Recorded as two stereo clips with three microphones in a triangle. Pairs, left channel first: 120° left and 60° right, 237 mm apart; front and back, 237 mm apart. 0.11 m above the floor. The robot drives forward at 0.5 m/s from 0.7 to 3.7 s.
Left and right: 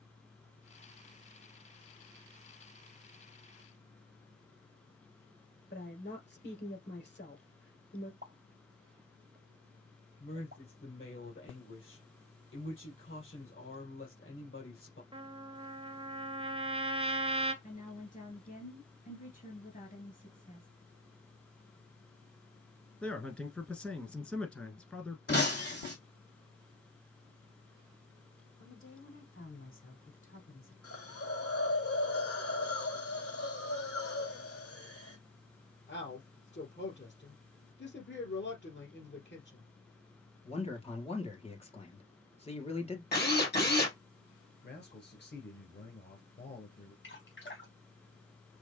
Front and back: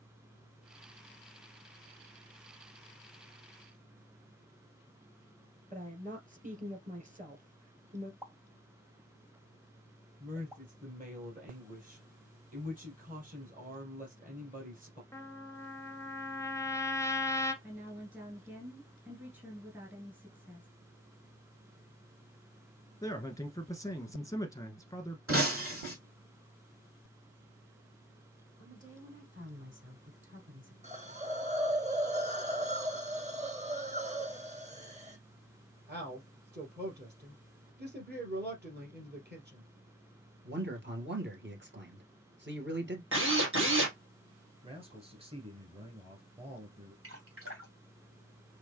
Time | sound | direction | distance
5.7 | a woman speaking | 135° left | 2.5 m
8.2 | a pop | 100° right | 0.7 m
10.2 | a man speaking | 130° left | 3.5 m
15.1 | a trumpet | 55° right | 1.0 m
17.6 | a woman speaking | 105° left | 1.5 m
23.0 | a man speaking | 45° left | 1.2 m
25.3 | breaking glass | 160° left | 2.5 m
28.6 | a woman speaking | 145° left | 4.5 m
30.8 | a hiss | 120° left | 1.3 m
35.9 | a man speaking | 145° left | 2.5 m
40.5 | a man speaking | 175° left | 2 m
43.1 | a drill | 160° left | 2 m
44.6 | a man speaking | 125° left | 1.7 m
47.0 | dripping | 155° left | 3.5 m